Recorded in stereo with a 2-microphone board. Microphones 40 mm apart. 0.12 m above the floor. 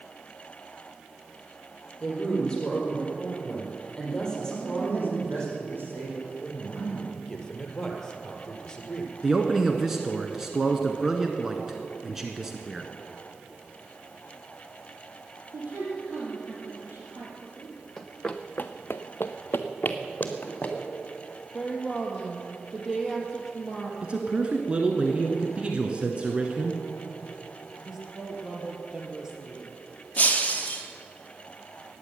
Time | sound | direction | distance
2.0 | a woman speaking | 15° left (ahead or behind) | 4 m
4.5 | a man speaking | 65° right (ahead or behind) | 5 m
7.1 | a man speaking | 20° left (ahead or behind) | 2.5 m
9.2 | a man speaking | 10° right (ahead or behind) | 1.1 m
15.5 | a woman speaking | 65° right (ahead or behind) | 3 m
18.0 | running footsteps | 5° left (ahead or behind) | 1.2 m
21.5 | a woman speaking | 10° right (ahead or behind) | 3 m
24.0 | a man speaking | 30° right (ahead or behind) | 1.3 m
27.9 | a woman speaking | 15° right (ahead or behind) | 3 m
30.2 | breaking glass | 35° left (ahead or behind) | 1.8 m